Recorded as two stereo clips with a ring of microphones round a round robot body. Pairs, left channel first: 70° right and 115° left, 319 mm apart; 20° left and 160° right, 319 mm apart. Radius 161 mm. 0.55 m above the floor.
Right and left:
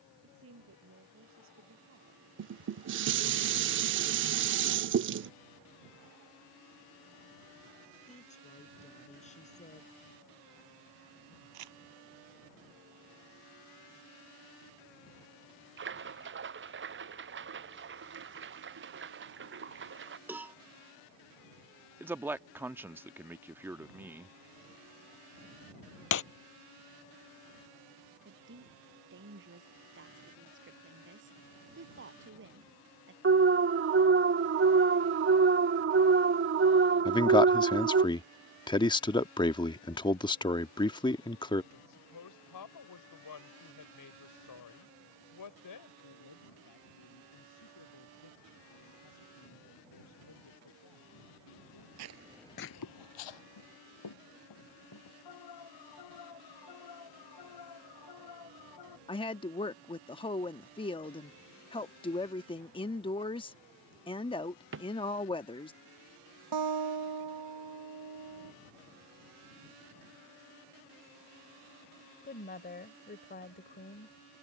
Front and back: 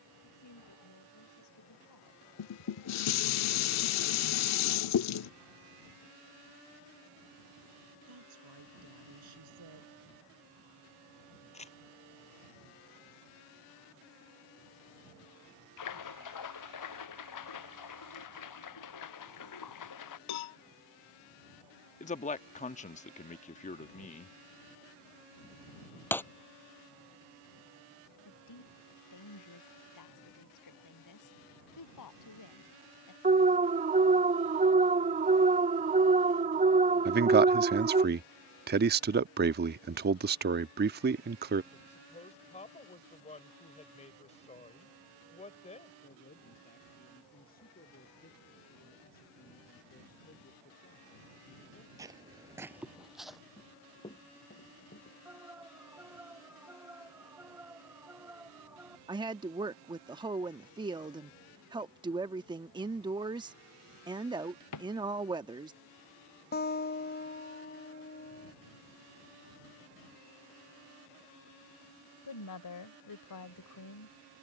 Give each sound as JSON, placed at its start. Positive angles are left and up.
{"t": 0.2, "sound": "a woman speaking", "azimuth_deg": 65}
{"t": 2.4, "sound": "dishes clattering", "azimuth_deg": 60}
{"t": 8.1, "sound": "a woman speaking", "azimuth_deg": -135}
{"t": 11.5, "sound": "crumpling", "azimuth_deg": 95}
{"t": 15.8, "sound": "a splash", "azimuth_deg": 55}
{"t": 20.3, "sound": "a cowbell", "azimuth_deg": 30}
{"t": 22.0, "sound": "a man speaking", "azimuth_deg": 40}
{"t": 26.1, "sound": "breaking glass", "azimuth_deg": -55}
{"t": 28.2, "sound": "a woman speaking", "azimuth_deg": 55}
{"t": 33.2, "sound": "an alarm", "azimuth_deg": 145}
{"t": 37.0, "sound": "a man speaking", "azimuth_deg": -130}
{"t": 41.7, "sound": "a woman speaking", "azimuth_deg": -45}
{"t": 46.0, "sound": "a man speaking", "azimuth_deg": -40}
{"t": 52.0, "sound": "footsteps", "azimuth_deg": 125}
{"t": 53.6, "sound": "running footsteps", "azimuth_deg": -60}
{"t": 55.2, "sound": "an alarm", "azimuth_deg": -75}
{"t": 59.1, "sound": "a woman speaking", "azimuth_deg": -110}
{"t": 64.7, "sound": "a drawer", "azimuth_deg": 60}
{"t": 66.5, "sound": "a guitar", "azimuth_deg": 85}
{"t": 72.2, "sound": "a woman speaking", "azimuth_deg": -5}